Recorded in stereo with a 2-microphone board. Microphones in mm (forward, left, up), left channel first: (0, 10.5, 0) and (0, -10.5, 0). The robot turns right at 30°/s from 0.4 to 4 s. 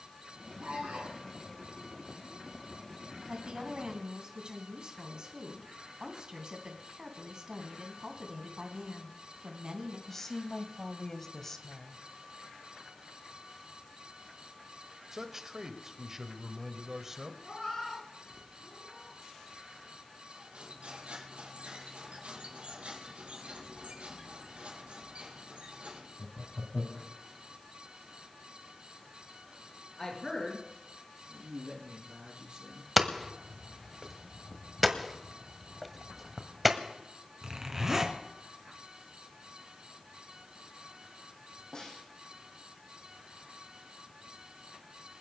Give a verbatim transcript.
At the other animals which are useful as food, oysters have been carefully studied and cultivated by man for many, many. You see, my folly is this small. Such traits we should have reminded ourselves. I've heard. You let me advise you, sir.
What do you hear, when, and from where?
0.6 s a man speaking: 70° right (ahead or behind), 4 m; by 1.2 s 65° right (ahead or behind), 4 m
3.3 s a woman speaking: 55° right (ahead or behind), 2.5 m; by 10.0 s 40° right (ahead or behind), 2.5 m
10.1 s a woman speaking: 15° left (ahead or behind), 1.3 m
15.1 s a man speaking: 20° right (ahead or behind), 1.3 m
17.4 s a cat meowing: 25° left (ahead or behind), 2 m
20.3 s cutlery clinking: 70° right (ahead or behind), 5.5 m
26.2 s laughter: 55° left (ahead or behind), 1.8 m
30.0 s a woman speaking: 25° left (ahead or behind), 5.5 m
31.3 s a man speaking: 60° right (ahead or behind), 6 m
33.0 s hammering: 5° right (ahead or behind), 1.2 m
37.4 s a zipper: 25° right (ahead or behind), 2.5 m
41.7 s a snare drum: 35° left (ahead or behind), 6 m